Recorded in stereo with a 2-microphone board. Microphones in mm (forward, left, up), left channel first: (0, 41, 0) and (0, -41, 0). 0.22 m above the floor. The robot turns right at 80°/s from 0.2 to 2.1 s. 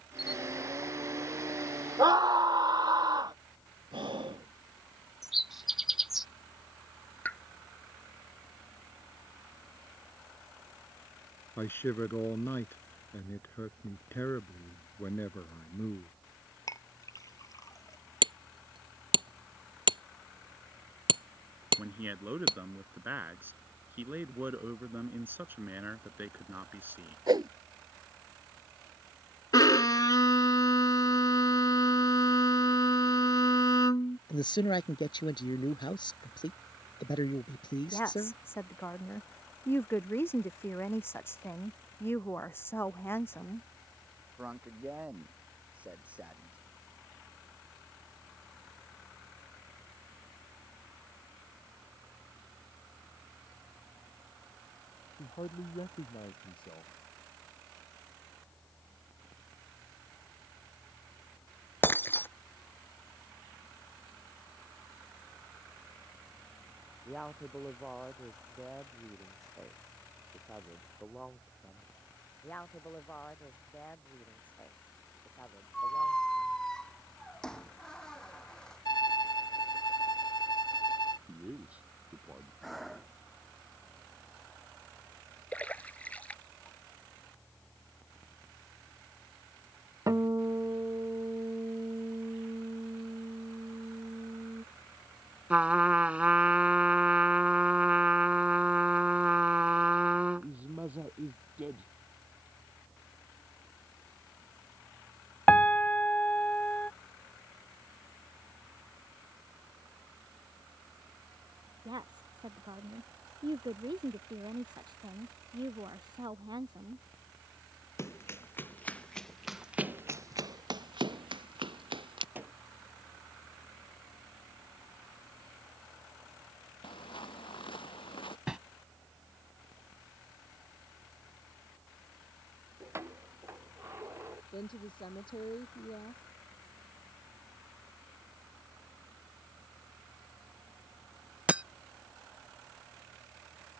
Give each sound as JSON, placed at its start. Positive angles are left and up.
{"t": 0.2, "sound": "a camera shutter", "side_deg": 60}
{"t": 2.0, "sound": "a scream", "side_deg": -45}
{"t": 3.9, "sound": "breathing", "side_deg": -80}
{"t": 5.2, "sound": "a bird", "side_deg": -5}
{"t": 7.2, "sound": "a pop", "side_deg": 20}
{"t": 11.6, "sound": "a man speaking", "side_deg": 30}
{"t": 16.7, "sound": "a clink", "side_deg": 45}
{"t": 18.2, "sound": "hammering", "side_deg": -70}
{"t": 21.8, "sound": "a man speaking", "side_deg": -25}
{"t": 27.3, "sound": "a whoosh", "side_deg": -55}
{"t": 29.5, "sound": "a violin", "side_deg": 50}
{"t": 34.3, "sound": "a man speaking", "side_deg": 70}
{"t": 37.9, "sound": "a woman speaking", "side_deg": 30}
{"t": 44.4, "sound": "a man speaking", "side_deg": -15}
{"t": 55.2, "sound": "a man speaking", "side_deg": 85}
{"t": 61.8, "sound": "breaking glass", "side_deg": 25}
{"t": 67.0, "sound": "a woman speaking", "side_deg": 0}
{"t": 72.4, "sound": "a woman speaking", "side_deg": 20}
{"t": 75.7, "sound": "a squeak", "side_deg": 10}
{"t": 78.8, "sound": "a violin", "side_deg": 60}
{"t": 81.3, "sound": "a man speaking", "side_deg": -15}
{"t": 82.6, "sound": "breathing", "side_deg": 0}
{"t": 85.5, "sound": "a splash", "side_deg": 15}
{"t": 90.1, "sound": "a guitar", "side_deg": -40}
{"t": 95.5, "sound": "a trumpet", "side_deg": -15}
{"t": 100.4, "sound": "a man speaking", "side_deg": -20}
{"t": 105.5, "sound": "a piano", "side_deg": 20}
{"t": 111.8, "sound": "a woman speaking", "side_deg": -60}
{"t": 118.0, "sound": "running footsteps", "side_deg": 35}
{"t": 122.3, "sound": "a microwave", "side_deg": -25}
{"t": 126.8, "sound": "footsteps", "side_deg": 80}
{"t": 128.5, "sound": "a whoosh", "side_deg": -10}
{"t": 132.8, "sound": "keys jangling", "side_deg": -30}
{"t": 134.5, "sound": "a woman speaking", "side_deg": 70}
{"t": 141.5, "sound": "breaking glass", "side_deg": -15}